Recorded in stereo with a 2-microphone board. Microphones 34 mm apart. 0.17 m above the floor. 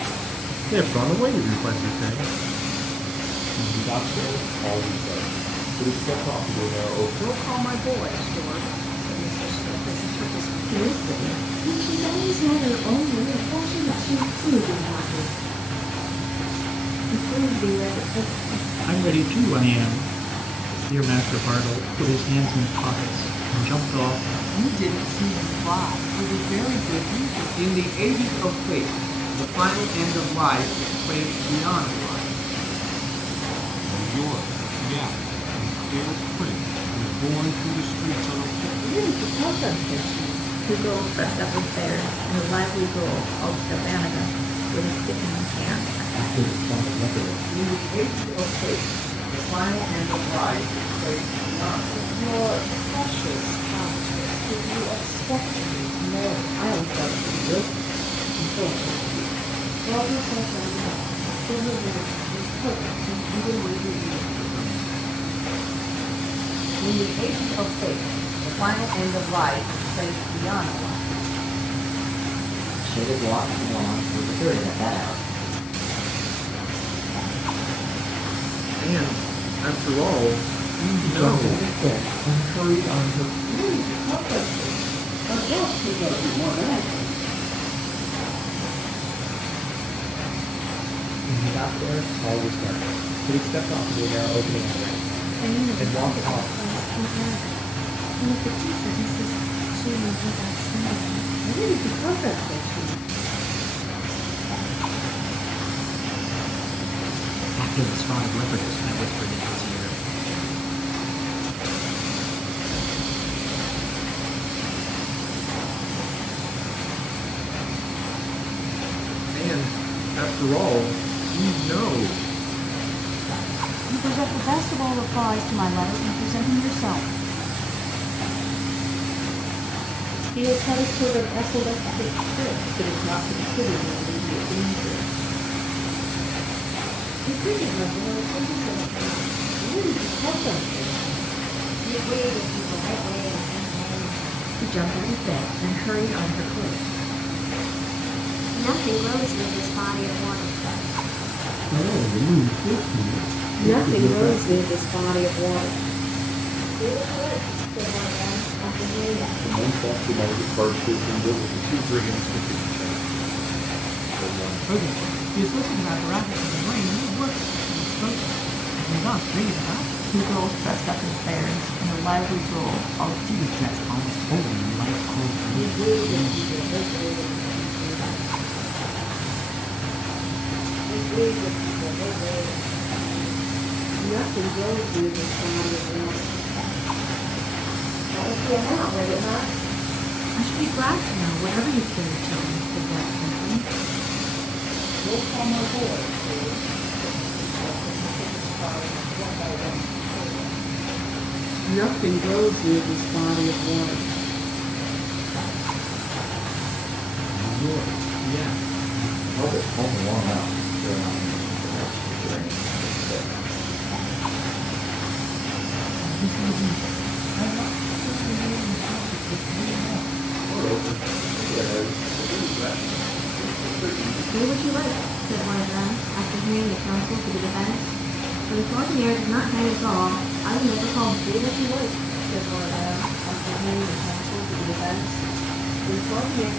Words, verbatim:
They have gone away, requested thing. The doctor calls himself, but it's set off to go now. We'll call my boy, Stuart, said Mister Smith as he took his leave. Thursday, and she's always had her own way of washing up some food in water. The food be rather heavy. I'm ready too, I am. Dear Master Bartle put his hands in his pockets and jumped off. You didn't see him fly for the very good reason. In the ages of fate, the final end of life is placed beyond life. New York, Gap, and Claire Print were born through the streets on a pole. Really, the telephone station. Two girls dressed up as bears and a lively girl called Savannah with a stick in his hand. After the spot of leopard. In the ages of fate, the final end of life is placed beyond life. Your precious Countess, who you expected me to marry. I always thought it pretty risky. Until I met you. Twelve herself out of the house, silver vanity, perfect, and even wavy ears for her. In the ages of fate, the final end of life is placed beyond life. Shaded walk and lawn were deserted at that hour. And, after all, no. Then, and hurried on her way to comfort station. My boss was up in one night. When he got there, all was dark, but he stepped off into a narrow opening on the right hand and, and walked off. In Arabic. One of the key sentences she knew without stumbling. Really, the comfort station. After the spotted leopardess, I whispered in his ear. And, after all, no. You present the best of all replies to my letter in presenting yourself. He has had a sort of epileptic fit, but is not considered in immediate danger. Including London, I was twenty-seven pounds. Really, the comfort station. Make way, good people, make way, make way. She jumped out of bed and hurried on her clothes. Nothing grows near this body of water. Oh, when you first knew it. Nothing grows near this body of water. Do what you like, said one of them, after hearing it. The months after my departure from Liverpool, the two brigands looked at each other. Then one. Furthermore, the associative apparatus of the brain may work at the explosive. It may thus bring it about. Two girls dressed up as bears and a lively girl called. She was dressed almost wholly in light olive green. Make way, good people, make way, make way. Make way, good people, make way, make way. Nothing grows near this body of water. That was the amount, was it not? I should be glad to know whatever you care to tell me, said Dad simply. We'll call my boy, Stuart, said Mister Smith as he took his cards one by one to the table. Nothing grows near this body of water. New York, yeah. I held it only long enough to allow permission for her to journey into space. This is a week. I'd like to still remain in contact with you more. Moreover, particularly, I've been really glad to think for certain you. Say what you like, said one of them, after hearing the counsel for the defense. But if Martiniere does not hang us all, I will never call. Say what you like, said one of them, after hearing the counsel for the defense. But if Martiniere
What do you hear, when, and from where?
0.7 s a man speaking: 50° right (ahead or behind), 1.6 m
3.6 s a man speaking: 35° left (ahead or behind), 3.5 m
7.2 s a woman speaking: 20° left (ahead or behind), 1.8 m
10.7 s a woman speaking: 50° right (ahead or behind), 2.5 m
13.5 s a woman speaking: 75° right (ahead or behind), 8 m
17.1 s a woman speaking: 55° left (ahead or behind), 3 m
18.9 s a man speaking: 40° right (ahead or behind), 2.0 m
24.5 s a woman speaking: 5° left (ahead or behind), 1.6 m
27.6 s a man speaking: 15° right (ahead or behind), 2 m
33.8 s a man speaking: centre (ahead or behind), 1.3 m
38.8 s a woman speaking: 20° right (ahead or behind), 3.5 m
40.7 s a woman speaking: 55° left (ahead or behind), 2.5 m
46.1 s a man speaking: 65° right (ahead or behind), 3 m
47.5 s a man speaking: 60° right (ahead or behind), 7 m
52.0 s a woman speaking: 35° left (ahead or behind), 4 m
56.6 s a woman speaking: 50° right (ahead or behind), 4 m
59.9 s a woman speaking: 45° right (ahead or behind), 6 m
63.3 s a man speaking: 5° right (ahead or behind), 1.4 m
66.8 s a man speaking: 10° left (ahead or behind), 6 m
72.8 s a man speaking: 35° right (ahead or behind), 6.5 m
78.8 s a man speaking: 40° right (ahead or behind), 1.7 m
81.0 s a woman speaking: 70° right (ahead or behind), 4 m
83.4 s a woman speaking: 50° right (ahead or behind), 8.5 m
85.3 s a woman speaking: 25° right (ahead or behind), 5.5 m
91.3 s a man speaking: 15° right (ahead or behind), 3.5 m
95.4 s a woman speaking: 5° right (ahead or behind), 2.5 m
101.4 s a woman speaking: 65° left (ahead or behind), 2.5 m
107.5 s a man speaking: 30° left (ahead or behind), 2 m
112.7 s an explosion: 20° right (ahead or behind), 1.0 m
119.3 s a man speaking: 50° left (ahead or behind), 2 m
123.9 s a woman speaking: 25° right (ahead or behind), 1.2 m
130.3 s a woman speaking: 35° right (ahead or behind), 3 m
137.3 s a woman speaking: 5° left (ahead or behind), 2.5 m
139.6 s a woman speaking: 30° right (ahead or behind), 4 m
141.8 s a woman speaking: 25° left (ahead or behind), 1.6 m
144.6 s a woman speaking: 25° left (ahead or behind), 3 m
148.6 s a woman speaking: centre (ahead or behind), 1.9 m
151.7 s a man speaking: 50° right (ahead or behind), 2.5 m
153.6 s a woman speaking: 70° left (ahead or behind), 4 m
156.8 s a woman speaking: 20° right (ahead or behind), 5.5 m
159.4 s a man speaking: 50° right (ahead or behind), 4.5 m
161.5 s a man speaking: 55° left (ahead or behind), 2 m
164.7 s a man speaking: 25° left (ahead or behind), 1.2 m
170.1 s a woman speaking: 5° left (ahead or behind), 1.4 m
173.3 s a man speaking: 10° right (ahead or behind), 1.1 m
175.5 s a woman speaking: 20° right (ahead or behind), 2.5 m
180.9 s a woman speaking: 50° right (ahead or behind), 3 m
184.0 s a woman speaking: 70° right (ahead or behind), 3 m
188.1 s a woman speaking: 45° right (ahead or behind), 9.5 m
190.3 s a woman speaking: 30° right (ahead or behind), 2 m
195.0 s a woman speaking: 60° right (ahead or behind), 4.5 m
201.7 s a woman speaking: 45° left (ahead or behind), 2.5 m
207.3 s a man speaking: 10° left (ahead or behind), 2 m
209.2 s a man speaking: 80° right, 6.5 m
216.0 s a woman speaking: 60° left (ahead or behind), 3.5 m
220.5 s a man speaking: 70° right (ahead or behind), 8.5 m
224.3 s a woman speaking: 45° right (ahead or behind), 2 m
231.2 s a woman speaking: 65° right (ahead or behind), 6 m